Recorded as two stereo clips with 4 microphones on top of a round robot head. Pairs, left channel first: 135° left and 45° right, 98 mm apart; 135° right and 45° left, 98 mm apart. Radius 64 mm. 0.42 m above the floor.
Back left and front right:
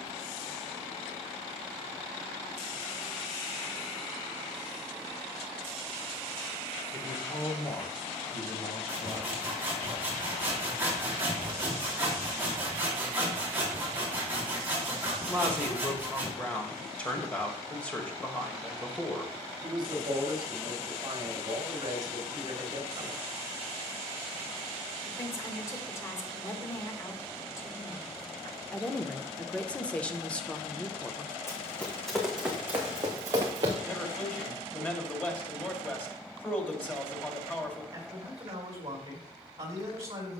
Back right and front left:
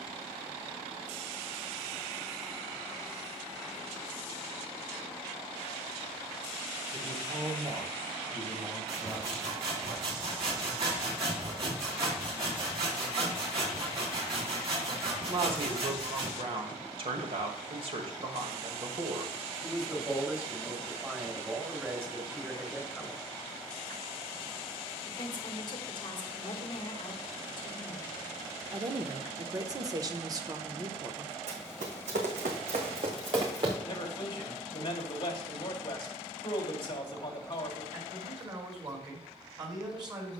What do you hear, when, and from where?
6.9 s a man speaking: 75° left, 2.5 m; by 9.9 s 155° left, 3.5 m
8.9 s sawing: 20° left, 3 m
15.3 s a woman speaking: 55° left, 1.9 m
19.6 s a man speaking: 20° right, 2 m
25.1 s a woman speaking: 170° right, 1.9 m
28.7 s a woman speaking: 65° left, 1.0 m
31.5 s running footsteps: 70° left, 2.0 m; by 33.8 s straight ahead, 2.5 m
33.9 s a man speaking: 160° right, 2 m
37.9 s a man speaking: 5° left, 3.5 m